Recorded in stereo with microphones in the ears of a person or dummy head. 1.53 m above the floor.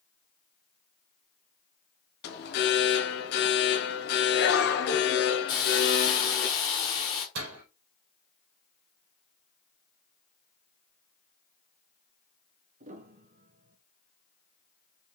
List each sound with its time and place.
2.2 s an alarm: 50° left (ahead or behind), 1.3 m
5.5 s a hiss: 25° left (ahead or behind), 1.6 m
7.3 s a door slam: 70° right (ahead or behind), 3 m
12.8 s a piano: 40° right (ahead or behind), 1.2 m